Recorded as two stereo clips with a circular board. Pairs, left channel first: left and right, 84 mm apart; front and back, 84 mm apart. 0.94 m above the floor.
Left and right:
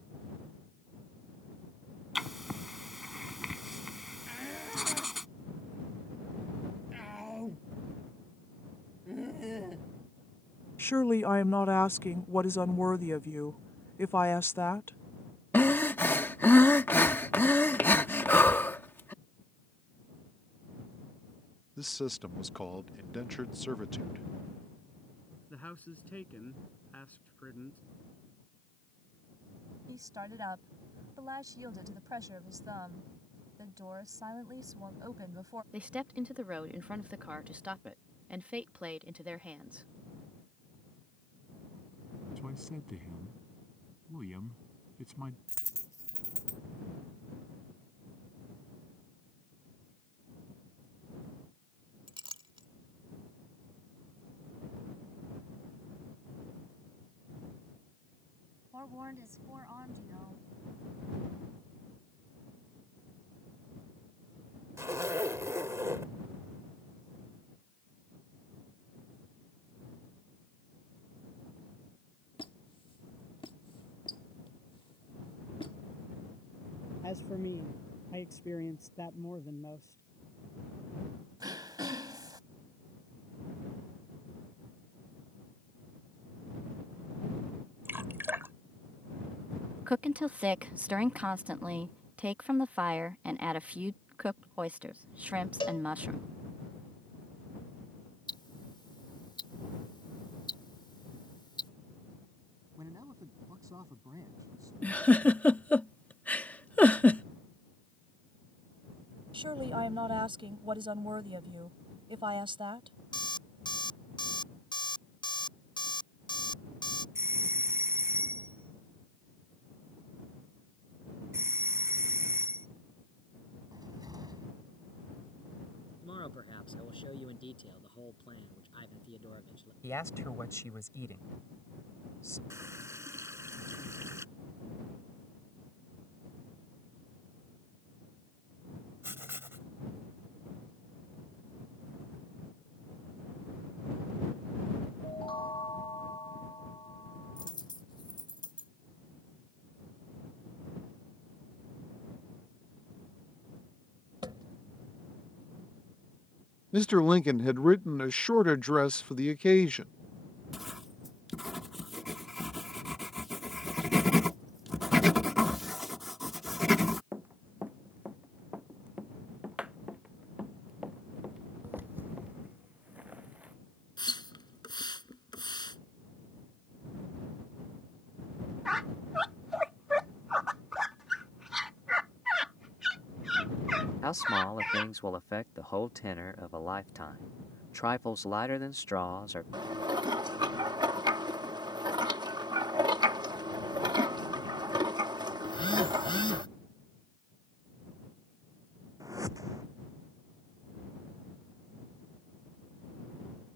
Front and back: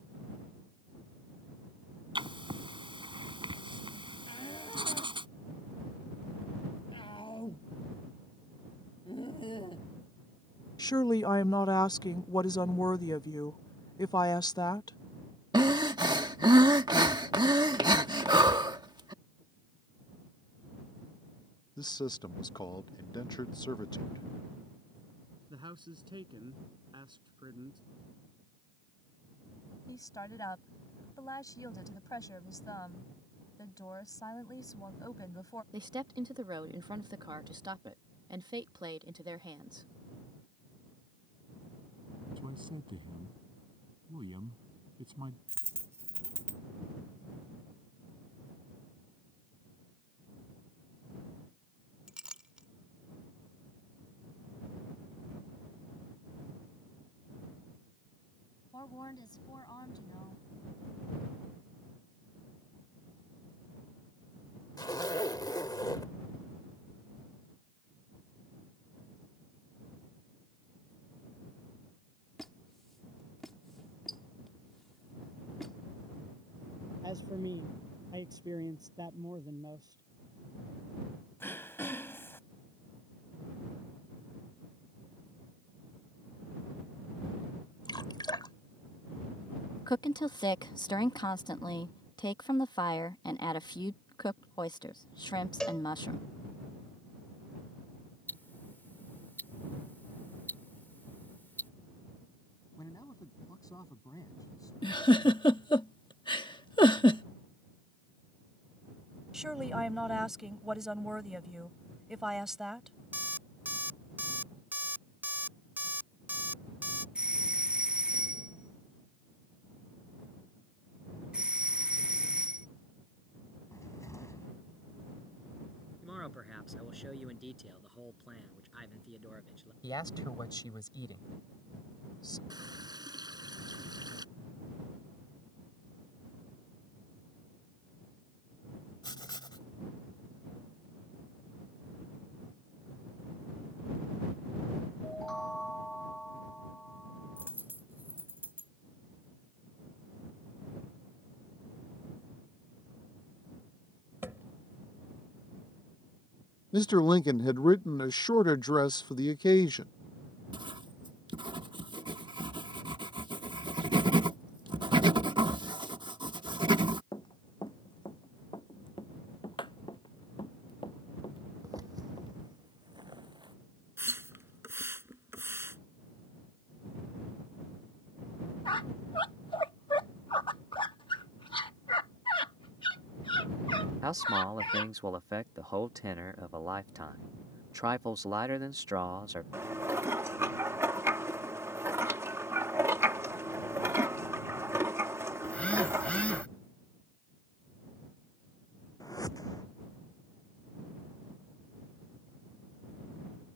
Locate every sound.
2.1 s writing: straight behind
4.3 s a shout: 5° right
10.8 s a woman speaking: 30° left
15.5 s breathing: 155° left
21.8 s a man speaking: straight ahead
25.5 s a man speaking: 160° left
29.9 s a woman speaking: 45° right
35.7 s a woman speaking: 165° right
42.4 s a man speaking: 175° right
45.5 s a dropped coin: 130° left
52.1 s a clink: 100° right
58.7 s a woman speaking: 30° right
64.8 s a zipper: 35° right
72.4 s a squeak: 85° left
77.0 s a man speaking: 140° left
81.4 s throat clearing: 60° right
87.8 s dripping: 25° right
89.9 s a woman speaking: 20° right
95.6 s a cowbell: 80° left
98.3 s ticking: 65° left
102.8 s a man speaking: 40° right
104.8 s a giggle: 20° left
109.3 s a woman speaking: 95° right
113.1 s an alarm clock: 115° left
117.2 s a doorbell: 110° right
123.7 s a cupboard door: 50° right
126.0 s a man speaking: 95° left
129.8 s a man speaking: 35° left
132.5 s a running tap: 145° right
139.0 s writing: 30° right
145.0 s a chime: 85° left
147.4 s a dropped coin: 115° left
154.2 s a thud: 120° right
156.7 s a man speaking: 15° left
160.5 s writing: 175° right
167.1 s running footsteps: 25° right; by 172.3 s 5° right
171.6 s footsteps: 150° right; by 173.6 s 165° right
174.0 s a splash: 120° left
178.7 s a squeak: 5° right
184.0 s a man speaking: 140° left
189.5 s dishes clattering: 125° right
195.4 s a phone buzzing: 75° left
199.0 s a whoosh: 45° right